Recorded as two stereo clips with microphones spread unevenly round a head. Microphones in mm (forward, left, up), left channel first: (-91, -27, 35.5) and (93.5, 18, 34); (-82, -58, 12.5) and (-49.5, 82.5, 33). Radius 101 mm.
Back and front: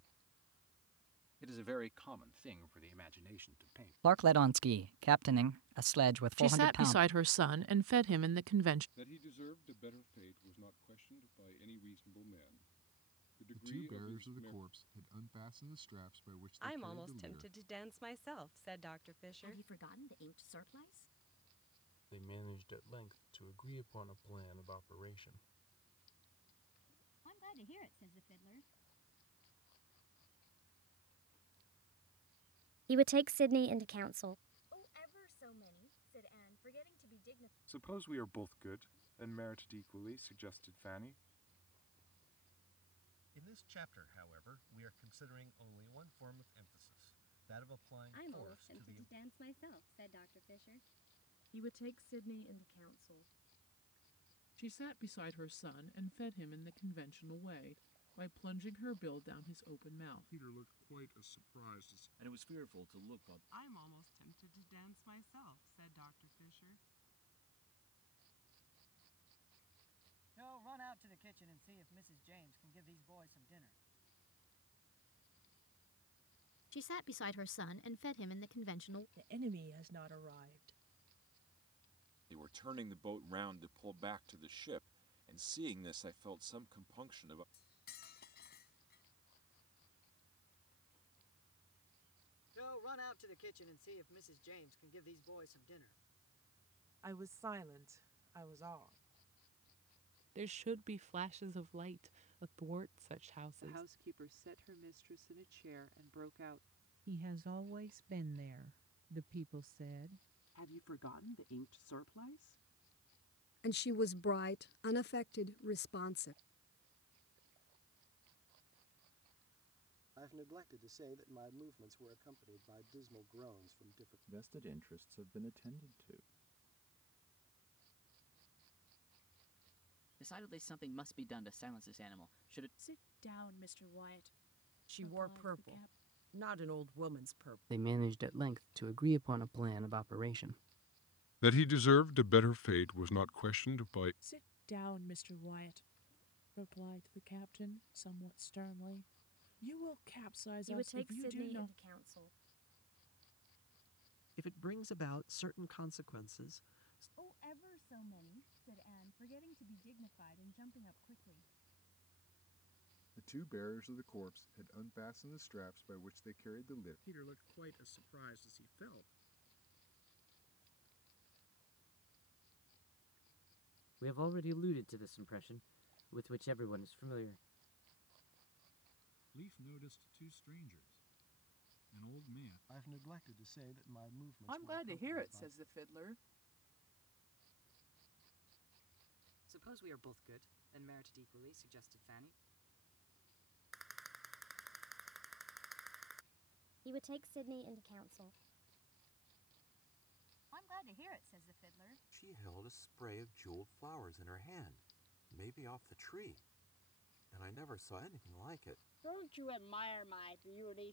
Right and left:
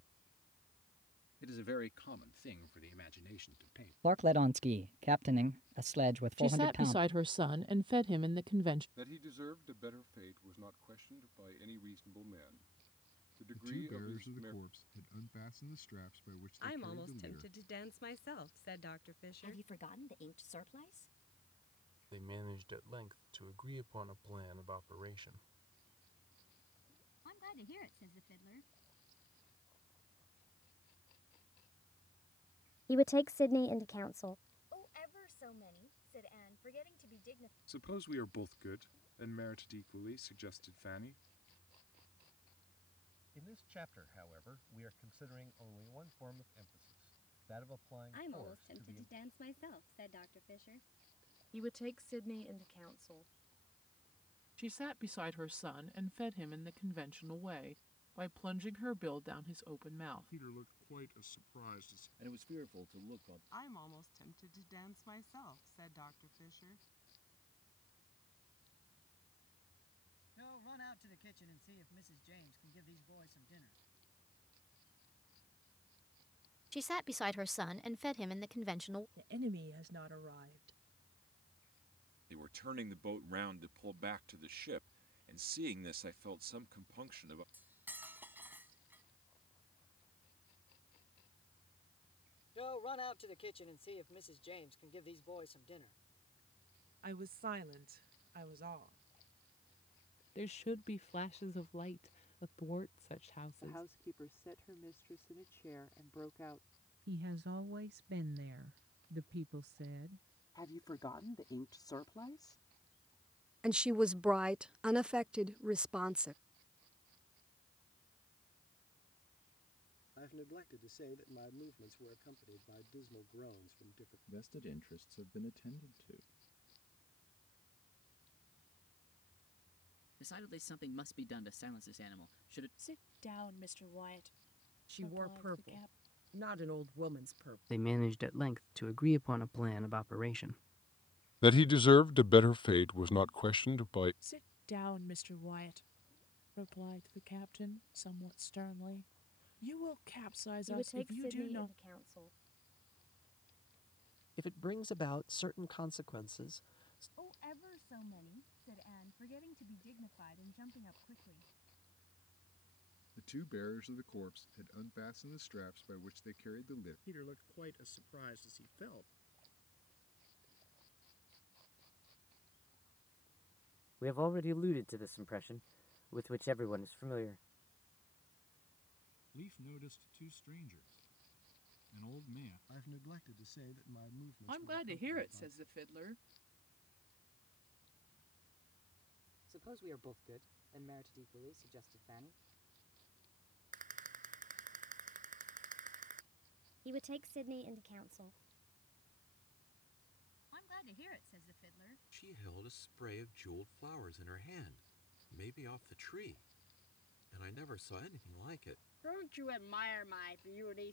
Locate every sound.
1.4 s a man speaking: 75° right; by 3.9 s 65° right
4.0 s a man speaking: 20° left
6.4 s a woman speaking: 10° left
9.0 s a man speaking: 140° left
13.5 s a man speaking: 55° right
16.6 s a woman speaking: 75° right
19.4 s a woman speaking: 140° right
22.1 s a man speaking: 130° left
27.2 s a woman speaking: 110° right
32.9 s a woman speaking: 25° right
34.7 s a woman speaking: 125° right
37.7 s a man speaking: 85° right
43.4 s a man speaking: 5° right
48.1 s a woman speaking: 125° right
51.5 s a woman speaking: 170° left
54.6 s a woman speaking: 155° left
60.3 s a man speaking: 130° right
62.2 s a man speaking: 25° left
63.5 s a woman speaking: 170° right
70.4 s a man speaking: 70° right
76.7 s a woman speaking: 165° left
79.2 s a woman speaking: 60° left
82.3 s a man speaking: 80° left
87.5 s cutlery clinking: 150° left
92.5 s a man speaking: 155° right
97.0 s a woman speaking: 90° left
100.3 s a woman speaking: 45° right
103.6 s a woman speaking: 20° right
107.1 s a woman speaking: 60° left
110.5 s a woman speaking: 170° right
113.6 s a woman speaking: 155° left
120.2 s a man speaking: 60° right
124.3 s a man speaking: 65° right
130.2 s a man speaking: 80° right
132.8 s a woman speaking: 135° right
134.9 s a woman speaking: 40° left
137.7 s a man speaking: straight ahead
141.4 s a man speaking: 160° right
144.2 s a woman speaking: 120° right
150.7 s a woman speaking: 15° right
154.4 s a man speaking: 160° right
157.2 s a woman speaking: 120° right
163.2 s a man speaking: 90° right
167.1 s a man speaking: 130° right
174.0 s a man speaking: straight behind
179.3 s a man speaking: 130° right
182.7 s a man speaking: 80° right
184.5 s a woman speaking: 90° left
189.5 s a man speaking: 5° left
193.7 s a rattle: 105° left
196.8 s a woman speaking: 80° left
200.5 s a woman speaking: 65° right
202.1 s a man speaking: 90° right
209.0 s a woman speaking: 105° right